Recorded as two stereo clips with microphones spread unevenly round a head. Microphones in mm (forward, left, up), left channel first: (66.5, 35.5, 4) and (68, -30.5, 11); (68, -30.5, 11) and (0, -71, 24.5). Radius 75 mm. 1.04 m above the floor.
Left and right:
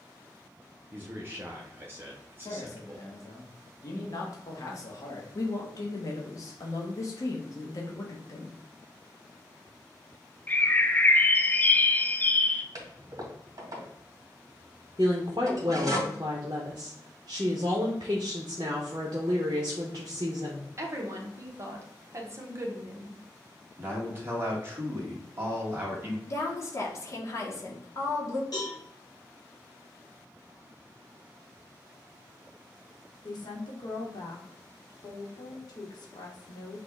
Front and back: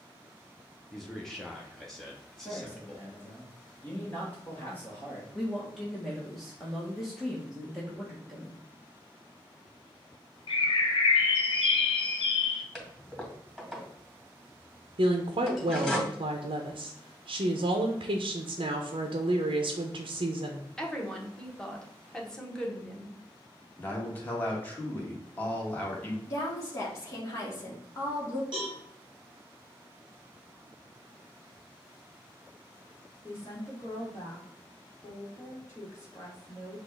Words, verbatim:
He's very shy, I said. It's susceptible. You need not to pull half so hard. We walked in the meadows, along the streams, and then watered them. Feeling quite well, replied Levis. She is all impatience now for a delirious winter season. Everyone, he thought, had some good in him. And I will tell out truly all our... Down the steps came Hyacinth, all blue. We sent the girl back, boldly to express no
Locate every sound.
0.9 s a man speaking: 40° right, 0.7 m
2.4 s a man speaking: 95° left, 1.1 m
5.3 s a woman speaking: 115° left, 1.1 m
10.5 s a bird: 25° left, 0.7 m
12.8 s a toilet flushing: 55° right, 2 m
15.0 s a woman speaking: 150° right, 0.5 m
20.8 s a woman speaking: 45° right, 1.2 m
23.8 s a man speaking: 35° right, 1.7 m
26.3 s a woman speaking: 75° left, 1.1 m
28.5 s a cowbell: 155° left, 1.5 m
33.2 s a woman speaking: 95° left, 1.3 m